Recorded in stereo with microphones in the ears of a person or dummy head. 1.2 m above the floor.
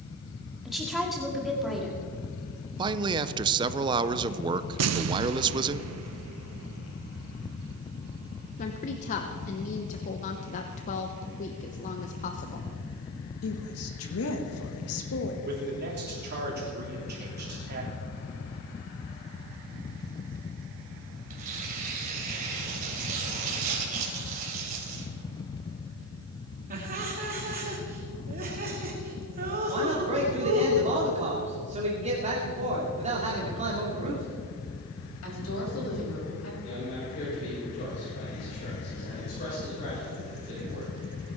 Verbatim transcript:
But she tried to look a bit brighter. Finally, after several hours of work, the wireless was in. I'm pretty tough and mean to hold on to that twelve a week as long as possible. It was dreadfully spoiled. With the next charge, Rena changed tack. Why not break through the ends of all the cars so we can get back and forth without having to climb over the roof? At the door of the living room, the young man appeared to be rejoiced by these assurances and expressed his gratitude for the fitting word.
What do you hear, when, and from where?
0.7 s a woman speaking: centre (ahead or behind), 2.5 m
2.8 s a man speaking: 25° right (ahead or behind), 0.6 m
4.8 s an explosion: 80° right, 0.5 m
8.6 s a woman speaking: 45° left (ahead or behind), 0.9 m
13.4 s a woman speaking: 75° left (ahead or behind), 1.6 m
15.4 s a man speaking: 50° right (ahead or behind), 3.5 m
21.3 s tearing paper: 45° right (ahead or behind), 3 m
26.7 s laughter: 40° right (ahead or behind), 2.5 m
29.7 s a man speaking: 35° right (ahead or behind), 2.5 m
35.2 s a woman speaking: 85° left, 6 m
36.6 s a man speaking: 45° left (ahead or behind), 6.5 m